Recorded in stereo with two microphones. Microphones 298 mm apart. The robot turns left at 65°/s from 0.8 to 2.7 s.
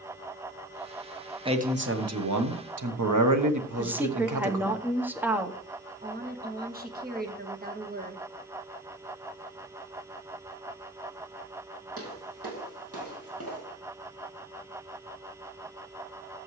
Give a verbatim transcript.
eighteen seventy-one, temporarily The deposited in secret had not Catacomb. oozed out. On and on she carried her without a word.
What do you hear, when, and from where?
1.4 s a man speaking: 15° right, 1.1 m; by 4.8 s 95° right, 1.1 m
3.8 s a woman speaking: 5° right (ahead or behind), 0.9 m
6.0 s a woman speaking: 30° right (ahead or behind), 1.3 m
12.0 s footsteps: 50° right (ahead or behind), 4.5 m; by 13.7 s 55° right (ahead or behind), 3 m